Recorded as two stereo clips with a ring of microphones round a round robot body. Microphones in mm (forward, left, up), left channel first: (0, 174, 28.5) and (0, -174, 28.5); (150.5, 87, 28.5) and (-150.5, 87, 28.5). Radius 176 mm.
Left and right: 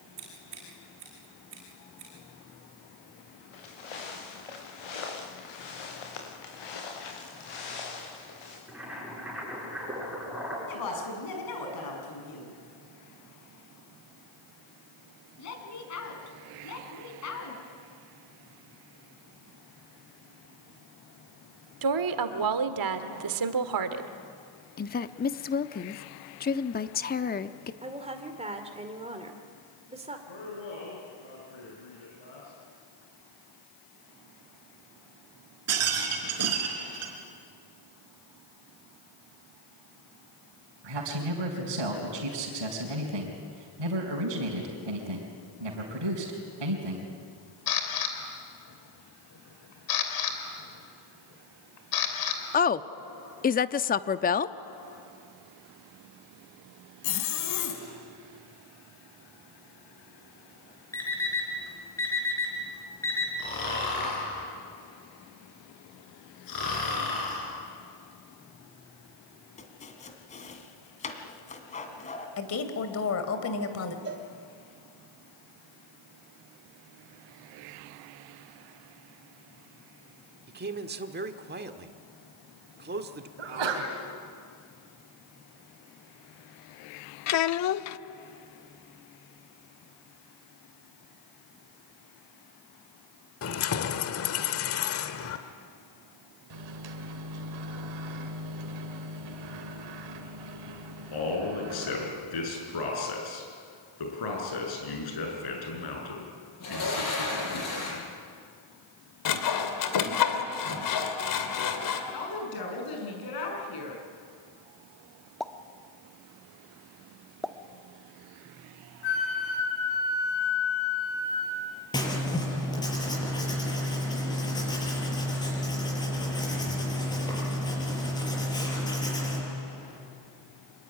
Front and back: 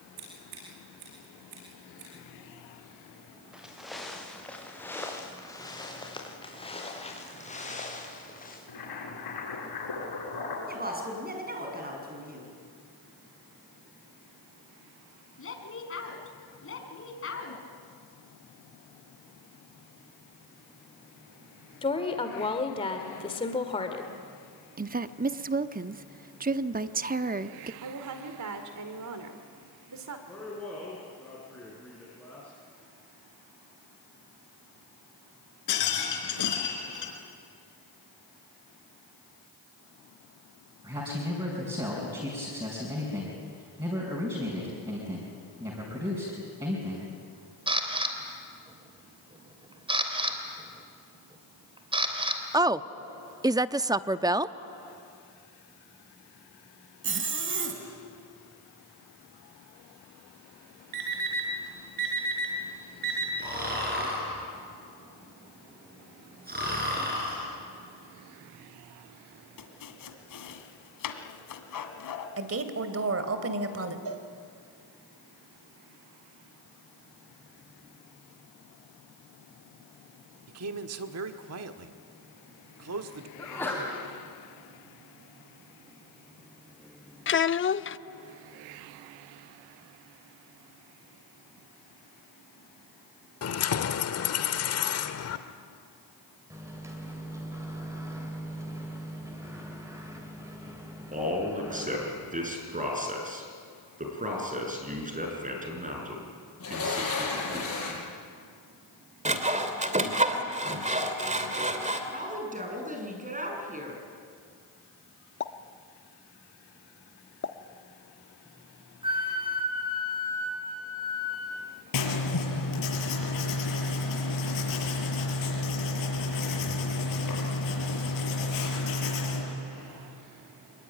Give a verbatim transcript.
Boss would never know what got out through you. Let me out! Let me out! Story of Wally Dad, the Simple-Hearted. In fact, Missus Wilkins, driven by terror... I will have your badge and your honor. Besides... Perhaps he never himself achieved success in anything, never originated anything, never produced anything. Oh, is that the supper bell? A gate or door opening upon the... He came in so very quietly. Closed the door. Mommy? All except this process, the process used at Phantom Mountain. How the devil did he get out here?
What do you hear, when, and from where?
0.2 s scissors: 145° right, 8 m
3.5 s footsteps: 95° left, 6 m; by 8.6 s 60° left, 7.5 m
8.7 s boiling: 5° right, 9 m
10.7 s a woman speaking: 120° left, 6.5 m
15.4 s a woman speaking: 45° left, 5 m
21.8 s a woman speaking: 75° right, 1.8 m
24.8 s a woman speaking: 135° left, 0.9 m
27.8 s a woman speaking: 160° right, 2.5 m
30.3 s a man speaking: 85° left, 6 m
35.7 s a rattle: 40° right, 3.5 m
40.8 s a man speaking: 105° right, 4 m
47.7 s a camera shutter: 110° left, 3 m
52.5 s a woman speaking: 115° left, 0.6 m
57.0 s a zipper: 130° left, 3 m
60.9 s an alarm clock: 170° left, 5 m
63.4 s snoring: 120° left, 10 m
69.6 s chopping: 20° left, 2 m
72.4 s a woman speaking: 140° left, 2.5 m
74.0 s a cowbell: 150° right, 2.5 m
80.5 s a man speaking: 150° right, 1.4 m
83.4 s a sneeze: 85° right, 3.5 m
87.3 s a child speaking: 50° left, 0.8 m
93.4 s keys jangling: 40° left, 1.2 m
96.5 s a microwave: 100° right, 2.5 m
101.1 s a man speaking: 115° left, 7 m
106.6 s a sliding door: 45° left, 10 m
109.2 s sawing: 115° left, 2.5 m
112.1 s a woman speaking: 115° left, 7.5 m
115.4 s a pop: straight ahead, 1.0 m
119.0 s a flute: 105° left, 6.5 m
121.9 s writing: 10° left, 6 m